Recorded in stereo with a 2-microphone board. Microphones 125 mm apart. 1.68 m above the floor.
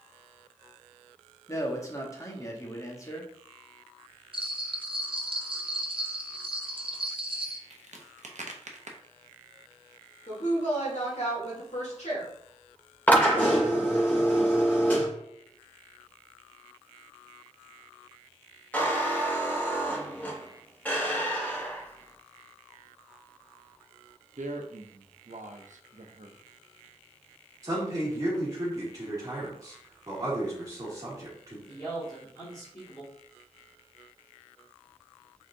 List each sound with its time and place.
1.5 s a man speaking: 25° left (ahead or behind), 1.1 m
4.3 s a bell: 45° right (ahead or behind), 0.5 m
7.7 s a crack: 70° right (ahead or behind), 0.7 m
10.3 s a woman speaking: 65° left (ahead or behind), 1.8 m
13.1 s a drill: 15° left (ahead or behind), 2 m
18.7 s a squeak: 10° left (ahead or behind), 1.4 m
24.4 s a man speaking: 85° right, 0.7 m
27.6 s a man speaking: 30° right (ahead or behind), 2.5 m
31.7 s a man speaking: 30° left (ahead or behind), 1.9 m